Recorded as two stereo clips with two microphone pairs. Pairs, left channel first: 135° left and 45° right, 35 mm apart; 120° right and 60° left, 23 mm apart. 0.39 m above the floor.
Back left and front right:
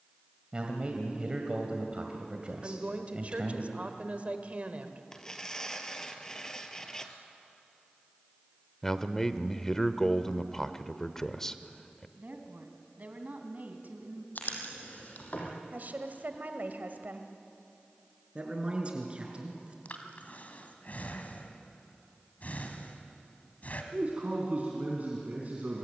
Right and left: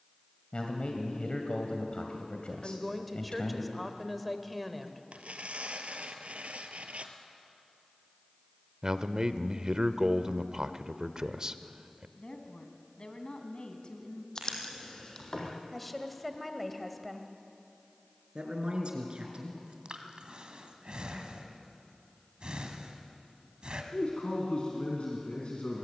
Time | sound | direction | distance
0.5 | a man speaking | 95° right | 2.5 m
2.6 | a woman speaking | 35° right | 1.7 m
5.1 | tearing paper | 65° left | 1.7 m
8.8 | a man speaking | 70° left | 1.1 m
12.2 | a woman speaking | 80° right | 3 m
14.3 | writing | 175° left | 4 m
15.7 | a woman speaking | 40° right | 1.9 m
18.4 | a man speaking | 15° left | 4.5 m
19.9 | breathing | 95° left | 2 m
23.9 | a man speaking | 90° right | 3 m